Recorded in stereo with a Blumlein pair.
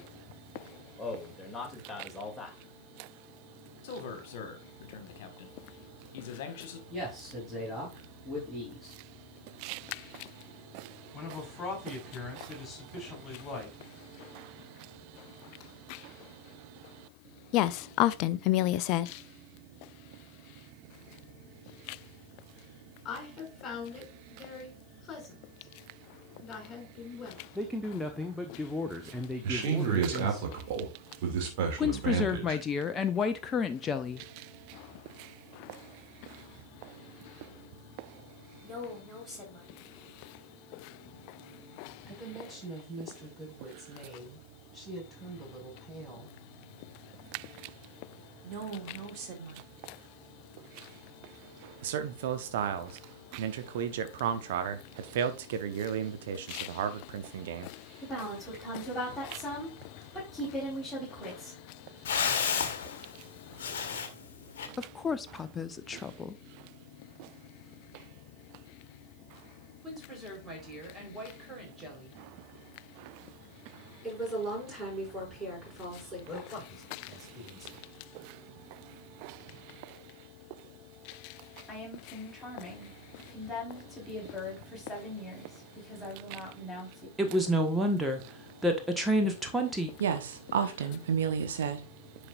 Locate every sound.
1.0 s a man speaking: 5° left, 2.5 m
3.8 s a man speaking: 55° left, 1.7 m
6.9 s a man speaking: straight ahead, 3.5 m
11.1 s a man speaking: 20° left, 4.5 m
17.5 s a woman speaking: 40° left, 0.5 m
23.1 s a woman speaking: 25° left, 5 m
27.6 s a man speaking: straight ahead, 0.9 m
29.4 s a man speaking: 50° right, 2.5 m
31.8 s a woman speaking: 20° left, 0.5 m
38.6 s a woman speaking: 15° right, 6.5 m
42.1 s a woman speaking: 5° right, 5.5 m
48.4 s a woman speaking: 40° right, 2.5 m
51.8 s a man speaking: 55° right, 0.7 m
58.0 s a woman speaking: 5° left, 4.5 m
62.0 s a whoosh: 60° left, 1.2 m
64.8 s a woman speaking: 15° left, 0.6 m
69.8 s a woman speaking: 15° right, 4 m
74.0 s a woman speaking: 10° right, 6.5 m
76.3 s a man speaking: 15° left, 4.5 m
81.7 s a woman speaking: 5° left, 4.5 m
87.2 s a woman speaking: 10° right, 1.4 m
90.0 s a woman speaking: 60° right, 1.0 m